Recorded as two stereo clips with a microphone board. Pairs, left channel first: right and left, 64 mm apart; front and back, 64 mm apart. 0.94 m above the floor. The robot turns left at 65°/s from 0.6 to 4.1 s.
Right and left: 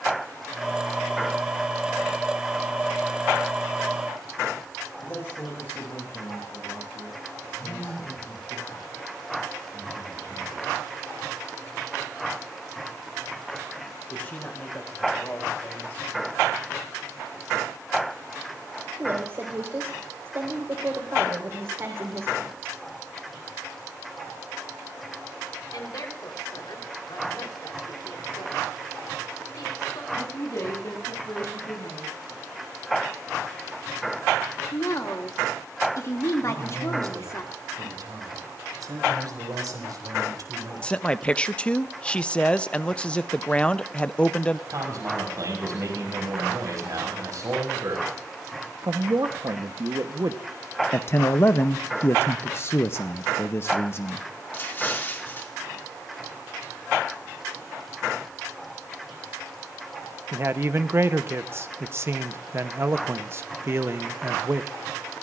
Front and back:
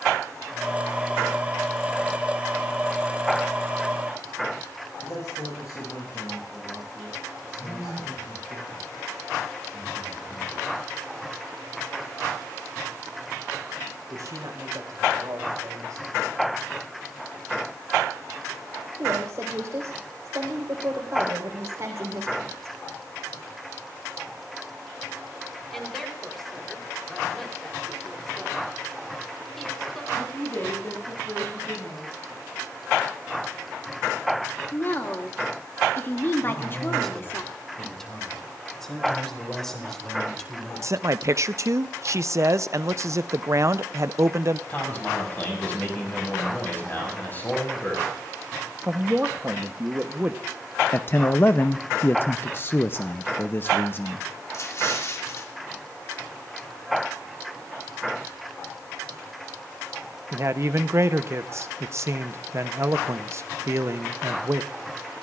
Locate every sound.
5.0 s a man speaking: 35° right, 7 m
7.5 s a man speaking: 50° right, 6.5 m
14.1 s a man speaking: 145° right, 4.5 m
19.0 s a woman speaking: 135° left, 4 m
25.7 s a woman speaking: 85° right, 3.5 m
30.1 s a woman speaking: 50° right, 7.5 m
34.7 s a woman speaking: 50° right, 2 m
36.4 s a man speaking: 85° left, 3 m
40.8 s a man speaking: 160° right, 0.5 m
44.7 s a man speaking: 60° left, 6 m
48.8 s a man speaking: 115° left, 0.9 m
50.9 s a man speaking: 50° right, 0.6 m
54.5 s an explosion: 35° right, 2 m
60.3 s a man speaking: 140° left, 0.7 m